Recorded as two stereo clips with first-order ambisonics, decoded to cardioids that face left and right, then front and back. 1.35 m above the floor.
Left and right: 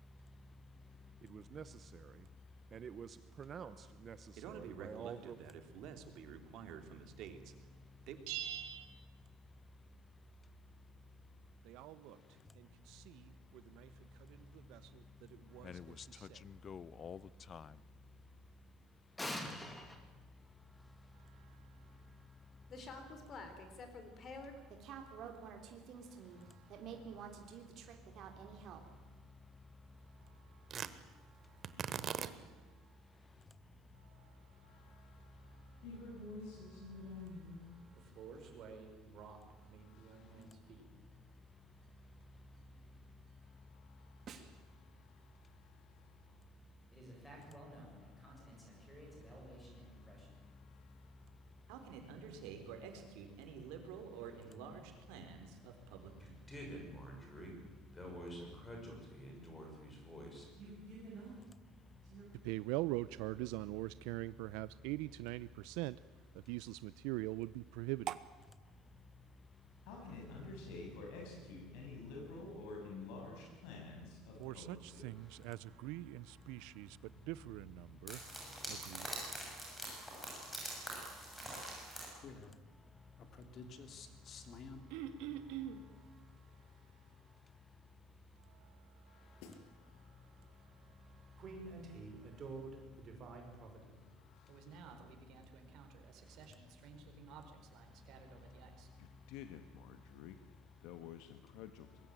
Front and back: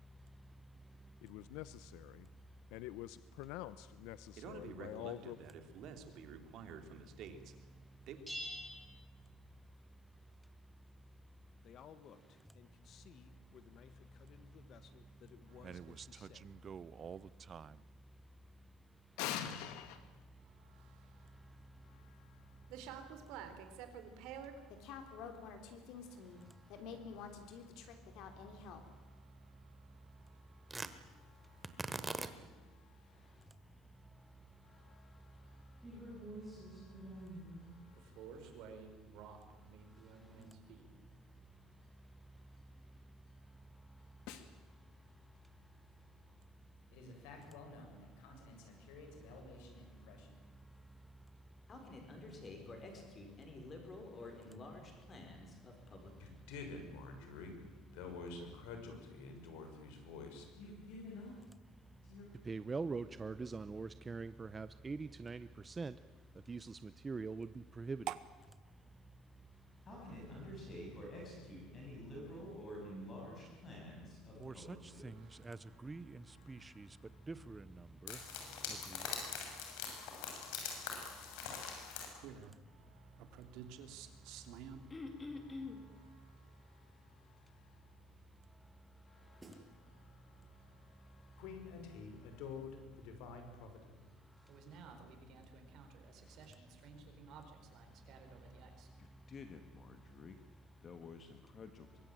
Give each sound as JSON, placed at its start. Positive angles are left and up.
{"t": 1.2, "sound": "a man speaking", "azimuth_deg": -25, "distance_m": 0.8}
{"t": 4.4, "sound": "a man speaking", "azimuth_deg": -135, "distance_m": 3.0}
{"t": 8.3, "sound": "a bell", "azimuth_deg": -90, "distance_m": 4.0}
{"t": 11.6, "sound": "a man speaking", "azimuth_deg": -55, "distance_m": 1.7}
{"t": 15.6, "sound": "a man speaking", "azimuth_deg": 135, "distance_m": 0.5}
{"t": 19.2, "sound": "an explosion", "azimuth_deg": 10, "distance_m": 2.5}
{"t": 22.7, "sound": "a woman speaking", "azimuth_deg": 150, "distance_m": 4.0}
{"t": 24.7, "sound": "a woman speaking", "azimuth_deg": -40, "distance_m": 3.5}
{"t": 30.7, "sound": "tearing paper", "azimuth_deg": -110, "distance_m": 1.1}
{"t": 35.8, "sound": "a woman speaking", "azimuth_deg": 95, "distance_m": 9.5}
{"t": 38.0, "sound": "a man speaking", "azimuth_deg": -145, "distance_m": 5.5}
{"t": 44.3, "sound": "a snare drum", "azimuth_deg": -25, "distance_m": 2.5}
{"t": 46.9, "sound": "a man speaking", "azimuth_deg": 5, "distance_m": 7.5}
{"t": 51.7, "sound": "a man speaking", "azimuth_deg": -70, "distance_m": 5.5}
{"t": 56.2, "sound": "a man speaking", "azimuth_deg": 10, "distance_m": 6.5}
{"t": 60.6, "sound": "a woman speaking", "azimuth_deg": -20, "distance_m": 7.0}
{"t": 62.3, "sound": "a man speaking", "azimuth_deg": -105, "distance_m": 0.5}
{"t": 68.1, "sound": "dripping", "azimuth_deg": -140, "distance_m": 0.9}
{"t": 69.9, "sound": "a man speaking", "azimuth_deg": 70, "distance_m": 8.0}
{"t": 74.4, "sound": "a man speaking", "azimuth_deg": -105, "distance_m": 0.8}
{"t": 78.1, "sound": "frying", "azimuth_deg": 5, "distance_m": 7.0}
{"t": 82.2, "sound": "a man speaking", "azimuth_deg": 145, "distance_m": 3.0}
{"t": 84.9, "sound": "throat clearing", "azimuth_deg": -80, "distance_m": 2.5}
{"t": 89.4, "sound": "a snare drum", "azimuth_deg": 100, "distance_m": 5.0}
{"t": 91.4, "sound": "a man speaking", "azimuth_deg": -25, "distance_m": 5.5}
{"t": 94.5, "sound": "a man speaking", "azimuth_deg": -135, "distance_m": 4.5}
{"t": 99.0, "sound": "a man speaking", "azimuth_deg": 65, "distance_m": 1.4}